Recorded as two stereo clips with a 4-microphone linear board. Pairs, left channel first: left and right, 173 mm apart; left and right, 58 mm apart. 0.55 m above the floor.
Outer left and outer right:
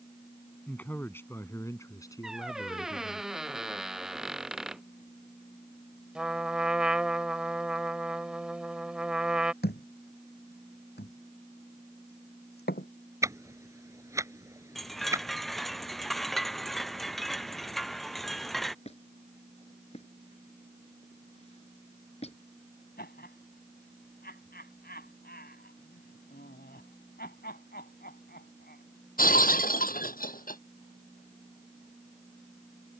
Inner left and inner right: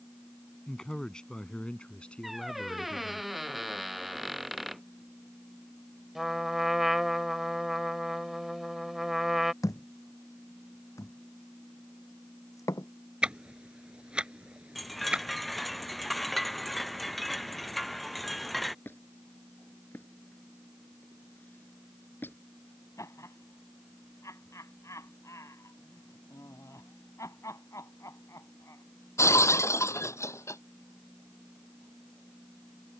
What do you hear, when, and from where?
0.7 s a man speaking: 10° left (ahead or behind); by 3.2 s 25° left (ahead or behind)
2.2 s a squeak: 5° right (ahead or behind)
6.2 s a trumpet: 5° right (ahead or behind)
9.6 s a thud: 75° left (ahead or behind)
13.2 s ticking: 15° right (ahead or behind)
14.8 s a chime: centre (ahead or behind)
18.9 s a squeak: 40° left (ahead or behind)
23.0 s laughter: 65° left (ahead or behind)
29.2 s breaking glass: 55° left (ahead or behind)